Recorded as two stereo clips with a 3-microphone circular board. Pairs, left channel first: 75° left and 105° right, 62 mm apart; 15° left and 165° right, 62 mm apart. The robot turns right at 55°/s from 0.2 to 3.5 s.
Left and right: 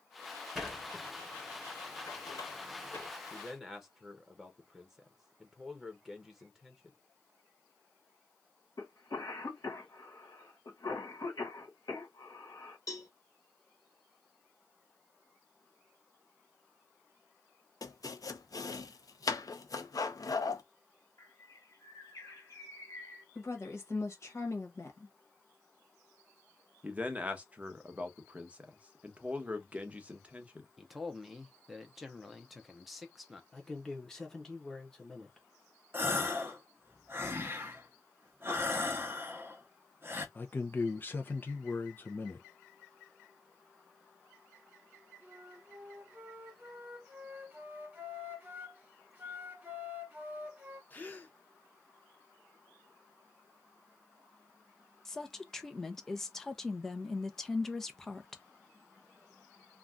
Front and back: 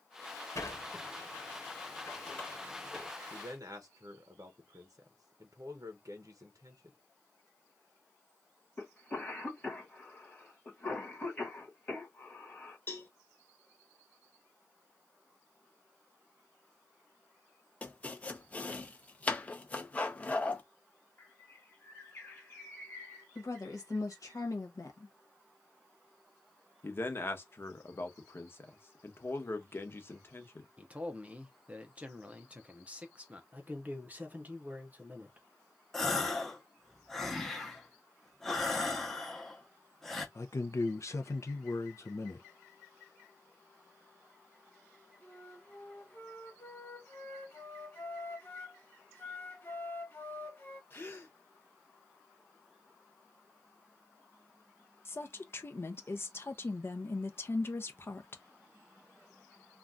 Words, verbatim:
He then asked her about the princess, and told her of Genji's intention. Your brother is the most charming of men. He then asked her about the princess, and told her of Genji's intention. He told me that it generally took him six months. I can do seventy words a minute. I can do seventy words a minute. Such a treatment is touching them in the tenderest part.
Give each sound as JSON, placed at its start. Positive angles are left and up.
{"t": 0.6, "sound": "a sliding door", "azimuth_deg": -20, "distance_m": 1.0}
{"t": 3.3, "sound": "a man speaking", "azimuth_deg": 155, "distance_m": 0.7}
{"t": 8.8, "sound": "a cough", "azimuth_deg": 75, "distance_m": 1.4}
{"t": 12.9, "sound": "a cowbell", "azimuth_deg": 70, "distance_m": 1.4}
{"t": 17.8, "sound": "chopping", "azimuth_deg": 85, "distance_m": 0.5}
{"t": 21.2, "sound": "a bird", "azimuth_deg": 65, "distance_m": 1.2}
{"t": 23.4, "sound": "a woman speaking", "azimuth_deg": 35, "distance_m": 1.1}
{"t": 26.8, "sound": "a man speaking", "azimuth_deg": -35, "distance_m": 0.7}
{"t": 30.8, "sound": "a man speaking", "azimuth_deg": 165, "distance_m": 0.6}
{"t": 33.5, "sound": "a man speaking", "azimuth_deg": 150, "distance_m": 0.9}
{"t": 35.9, "sound": "a gasp", "azimuth_deg": -65, "distance_m": 0.7}
{"t": 40.4, "sound": "a man speaking", "azimuth_deg": 25, "distance_m": 0.5}
{"t": 45.2, "sound": "a flute", "azimuth_deg": -40, "distance_m": 1.1}
{"t": 50.9, "sound": "a gasp", "azimuth_deg": 35, "distance_m": 0.7}
{"t": 55.0, "sound": "a woman speaking", "azimuth_deg": -5, "distance_m": 0.6}